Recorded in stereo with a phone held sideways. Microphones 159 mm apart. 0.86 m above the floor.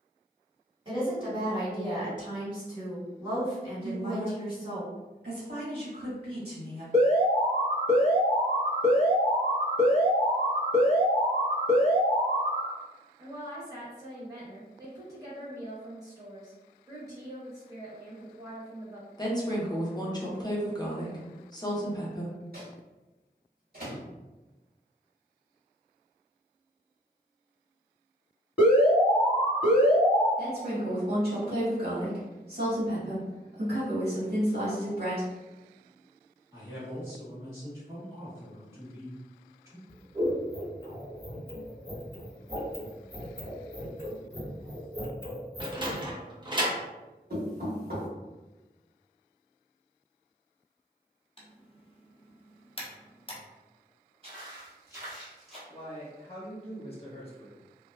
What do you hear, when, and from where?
0.8 s a woman speaking: 30° right (ahead or behind), 1.8 m
3.8 s a woman speaking: 75° right (ahead or behind), 1.3 m
6.9 s an alarm: 45° right (ahead or behind), 0.8 m
13.2 s a woman speaking: 20° right (ahead or behind), 0.7 m
19.2 s a woman speaking: 25° left (ahead or behind), 0.7 m
22.5 s a microwave: 65° right (ahead or behind), 1.1 m
28.6 s an alarm: 10° right (ahead or behind), 2.0 m
30.4 s a woman speaking: 65° right (ahead or behind), 1.2 m
36.5 s a man speaking: 15° right (ahead or behind), 1.7 m
39.9 s scissors: 25° right (ahead or behind), 1.8 m
45.6 s a sliding door: 30° right (ahead or behind), 0.5 m
47.3 s knocking: 75° right (ahead or behind), 1.1 m
51.4 s typing on a keyboard: 35° left (ahead or behind), 0.5 m
54.2 s footsteps: 35° right (ahead or behind), 1.6 m; by 55.6 s centre (ahead or behind), 1.6 m
55.7 s a man speaking: 35° left (ahead or behind), 1.0 m